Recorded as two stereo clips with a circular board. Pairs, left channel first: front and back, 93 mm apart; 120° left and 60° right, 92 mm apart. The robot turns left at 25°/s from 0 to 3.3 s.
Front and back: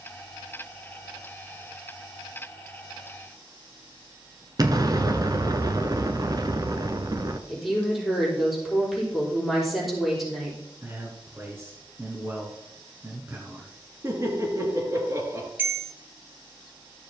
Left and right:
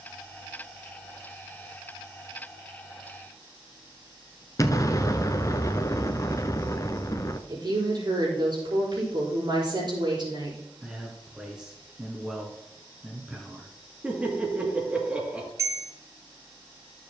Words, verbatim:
If you had heard those poor people whom I sent away tonight. I have place and wealth and power.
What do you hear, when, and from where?
4.6 s an explosion: 155° left, 0.7 m
7.5 s a woman speaking: 90° right, 5 m
10.8 s a man speaking: 140° right, 1.2 m
14.0 s laughter: 135° right, 2.5 m
15.6 s a bell: 115° right, 1.0 m